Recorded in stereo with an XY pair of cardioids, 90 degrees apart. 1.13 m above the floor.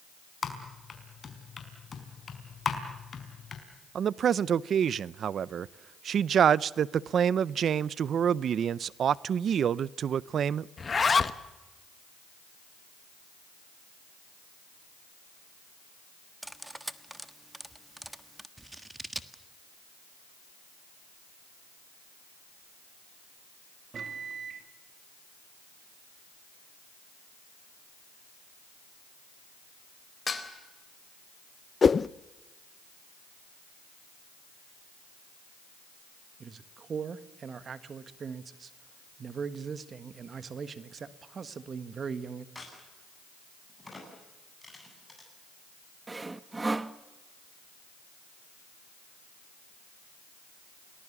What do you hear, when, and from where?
0.4 s typing on a keyboard: 40° left, 4.5 m
4.0 s a man speaking: 60° right, 0.5 m
10.8 s a zipper: 35° left, 1.2 m
16.4 s cutlery clinking: 5° right, 1.1 m
18.6 s scissors: 15° right, 1.5 m
23.9 s a microwave: 50° right, 1.9 m
30.3 s dishes clattering: 30° left, 3.5 m
31.8 s a whoosh: 40° left, 0.6 m
36.4 s a man speaking: 50° right, 1.4 m
42.5 s a crack: 15° left, 9 m
46.1 s sawing: 25° right, 1.1 m